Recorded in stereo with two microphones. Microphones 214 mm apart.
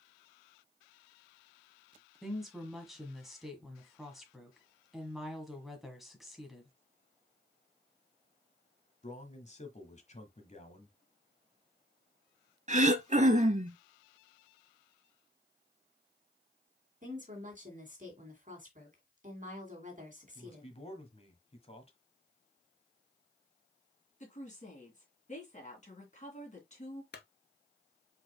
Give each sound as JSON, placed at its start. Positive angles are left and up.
{"t": 2.2, "sound": "a woman speaking", "side_deg": 0, "distance_m": 1.7}
{"t": 9.0, "sound": "a man speaking", "side_deg": 35, "distance_m": 1.1}
{"t": 12.7, "sound": "throat clearing", "side_deg": -35, "distance_m": 0.5}
{"t": 17.0, "sound": "a woman speaking", "side_deg": -40, "distance_m": 2.0}
{"t": 20.4, "sound": "a man speaking", "side_deg": 30, "distance_m": 1.2}
{"t": 24.2, "sound": "a woman speaking", "side_deg": 35, "distance_m": 3.0}
{"t": 27.1, "sound": "a clunk", "side_deg": 50, "distance_m": 0.8}